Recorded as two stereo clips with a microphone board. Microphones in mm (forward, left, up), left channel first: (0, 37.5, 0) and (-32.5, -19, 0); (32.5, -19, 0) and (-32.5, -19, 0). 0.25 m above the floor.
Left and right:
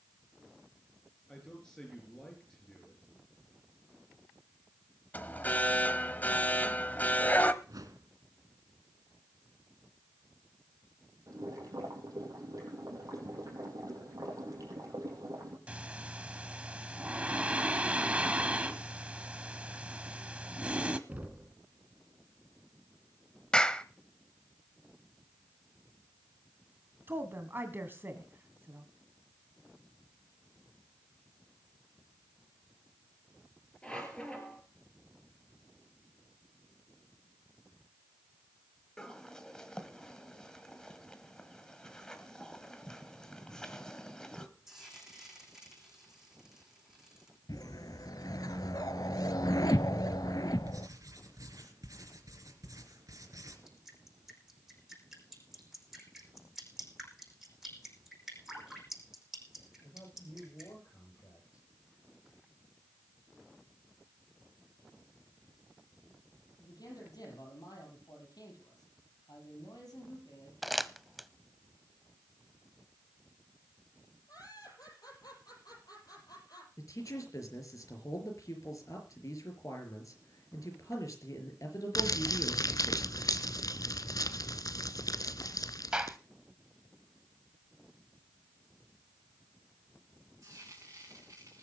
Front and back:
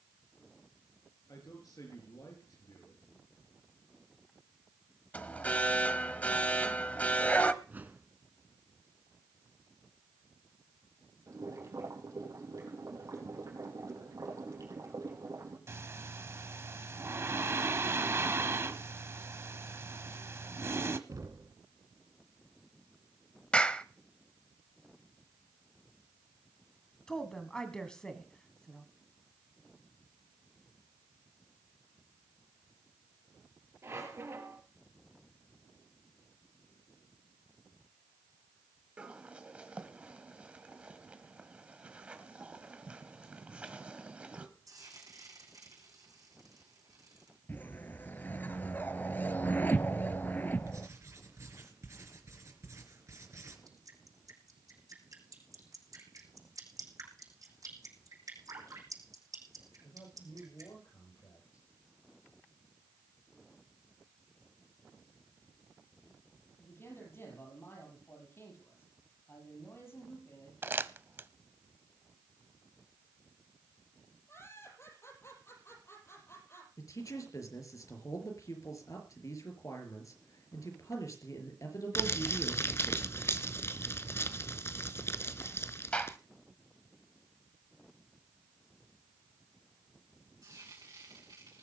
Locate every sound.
1.3 s a man speaking: 15° right, 4.5 m
5.1 s an alarm: 35° left, 0.8 m
7.6 s a whoosh: 120° right, 1.6 m
11.3 s boiling: 150° right, 5 m
15.7 s breathing: straight behind, 1.0 m
21.1 s knocking: 175° left, 1.9 m
23.5 s a clap: 20° left, 0.8 m
27.1 s a woman speaking: 75° right, 2.5 m
33.8 s a squeak: 135° left, 4 m
39.0 s a bird: 130° left, 1.5 m
44.7 s frying: 160° left, 6 m
47.5 s a whoosh: 60° left, 0.6 m
50.7 s writing: 145° right, 3 m
53.7 s dripping: 155° left, 6.5 m
59.8 s a man speaking: 30° left, 10 m
66.6 s a man speaking: 50° left, 6.5 m
70.6 s crumpling: 150° left, 0.5 m
74.3 s laughter: 45° left, 6.5 m
76.8 s a man speaking: 30° left, 4.5 m
82.0 s crumpling: 45° left, 0.8 m
85.9 s a gunshot: 55° right, 1.1 m
90.4 s frying: 160° right, 5 m